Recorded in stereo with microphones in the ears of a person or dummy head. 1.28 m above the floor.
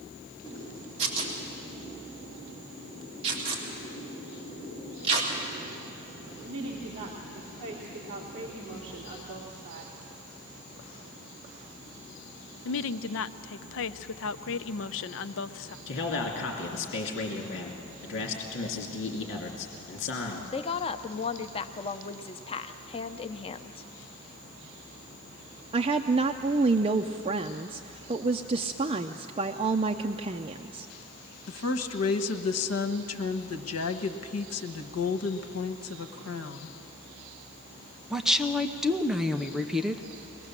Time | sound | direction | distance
1.0 | tearing paper | 35° right (ahead or behind) | 3.5 m
6.4 | a woman speaking | 40° right (ahead or behind) | 3 m
12.7 | a woman speaking | 70° left (ahead or behind) | 0.7 m
15.9 | a man speaking | 70° left (ahead or behind) | 2.5 m
20.5 | a woman speaking | 25° left (ahead or behind) | 0.7 m
25.7 | a woman speaking | 30° right (ahead or behind) | 0.5 m
31.5 | a woman speaking | 75° left (ahead or behind) | 1.3 m
38.1 | a woman speaking | centre (ahead or behind) | 0.8 m